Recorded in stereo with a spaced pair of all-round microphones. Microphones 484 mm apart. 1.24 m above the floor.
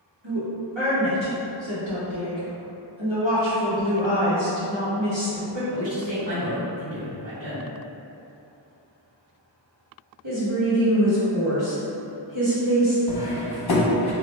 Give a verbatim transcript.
"To earn it," said Don Diego, and the watchful blue eyes did not miss the quick. I wish to take my vote and do what I've done. His breathing was hoarse. His face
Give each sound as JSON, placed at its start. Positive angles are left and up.
{"t": 0.2, "sound": "a woman speaking", "side_deg": -85, "distance_m": 1.5}
{"t": 5.7, "sound": "a man speaking", "side_deg": -80, "distance_m": 1.8}
{"t": 10.2, "sound": "a woman speaking", "side_deg": -85, "distance_m": 1.6}
{"t": 13.1, "sound": "cutlery clinking", "side_deg": 55, "distance_m": 0.6}